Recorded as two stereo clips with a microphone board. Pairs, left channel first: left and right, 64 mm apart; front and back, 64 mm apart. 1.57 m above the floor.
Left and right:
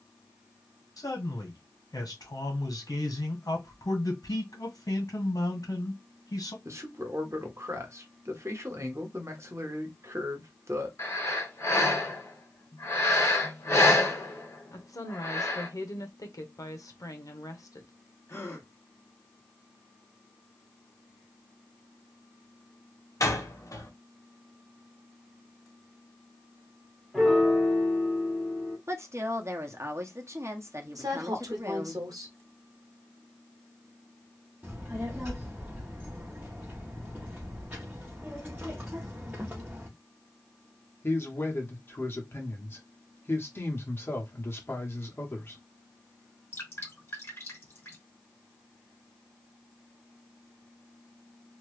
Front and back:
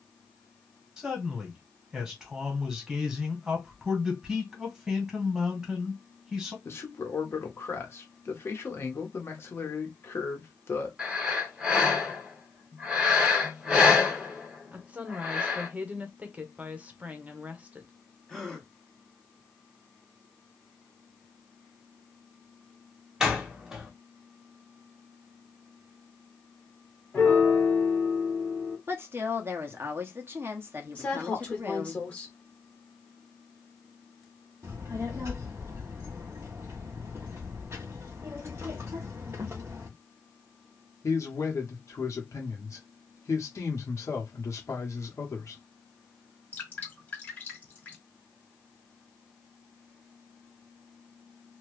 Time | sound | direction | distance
1.0 | a man speaking | 100° left | 1.6 m
6.7 | a man speaking | 50° right | 1.0 m
11.0 | breathing | 105° left | 1.9 m
14.7 | a woman speaking | 115° left | 0.9 m
18.3 | a gasp | 75° left | 1.2 m
23.2 | a door slam | 105° left | 0.9 m
27.1 | a piano | 15° right | 1.3 m
28.9 | a woman speaking | 130° right | 0.8 m
30.9 | a woman speaking | 65° right | 1.2 m
34.6 | a child speaking | 145° right | 0.7 m
41.0 | a man speaking | 40° left | 1.2 m
46.5 | dripping | 55° left | 1.9 m